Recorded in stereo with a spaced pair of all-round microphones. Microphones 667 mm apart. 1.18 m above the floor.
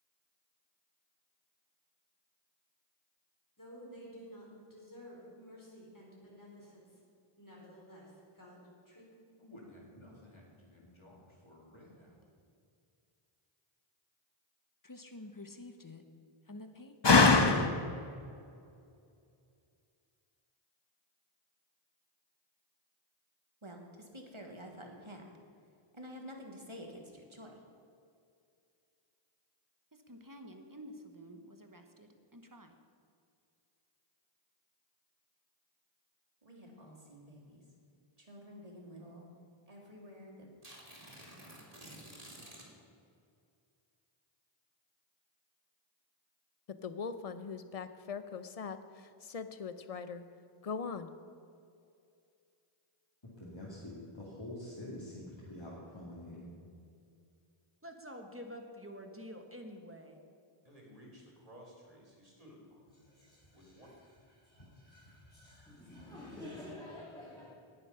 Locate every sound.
3.6 s a woman speaking: 30° left (ahead or behind), 4 m
9.4 s a man speaking: 45° left (ahead or behind), 3 m
14.8 s a woman speaking: 30° left (ahead or behind), 0.9 m
17.0 s a door slam: 40° left (ahead or behind), 0.9 m
23.6 s a woman speaking: 50° right (ahead or behind), 1.6 m
29.9 s a woman speaking: 30° right (ahead or behind), 1.0 m
36.4 s a woman speaking: 75° right (ahead or behind), 2.5 m
40.6 s tearing paper: 75° right (ahead or behind), 2.5 m
46.7 s a woman speaking: 65° left (ahead or behind), 0.8 m
53.2 s a man speaking: 45° left (ahead or behind), 2.5 m
57.8 s a woman speaking: 20° right (ahead or behind), 1.3 m
60.6 s a man speaking: 75° right (ahead or behind), 2.5 m
62.9 s whispering: 70° left (ahead or behind), 5 m
65.7 s laughter: 5° left (ahead or behind), 2 m